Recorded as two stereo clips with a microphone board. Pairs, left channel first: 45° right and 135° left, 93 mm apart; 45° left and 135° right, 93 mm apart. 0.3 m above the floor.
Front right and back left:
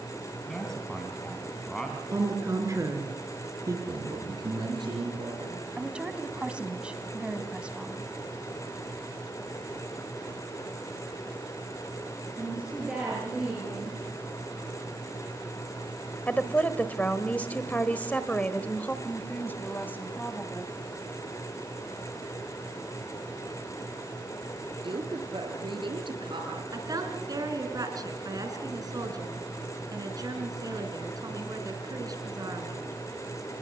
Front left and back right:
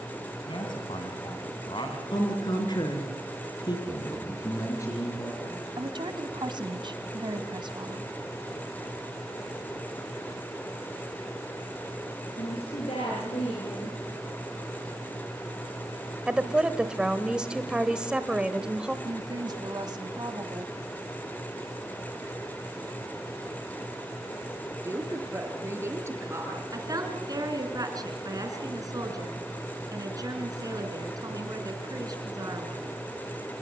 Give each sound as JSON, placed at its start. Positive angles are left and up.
{"t": 0.5, "sound": "a man speaking", "azimuth_deg": 40, "distance_m": 2.5}
{"t": 2.1, "sound": "a woman speaking", "azimuth_deg": 80, "distance_m": 4.5}
{"t": 3.9, "sound": "a man speaking", "azimuth_deg": 100, "distance_m": 5.0}
{"t": 5.8, "sound": "a woman speaking", "azimuth_deg": -150, "distance_m": 2.5}
{"t": 12.4, "sound": "a woman speaking", "azimuth_deg": 55, "distance_m": 7.5}
{"t": 16.3, "sound": "a woman speaking", "azimuth_deg": -75, "distance_m": 1.1}
{"t": 19.1, "sound": "a woman speaking", "azimuth_deg": -110, "distance_m": 1.6}
{"t": 24.8, "sound": "a woman speaking", "azimuth_deg": 165, "distance_m": 4.5}
{"t": 26.7, "sound": "a woman speaking", "azimuth_deg": 180, "distance_m": 4.0}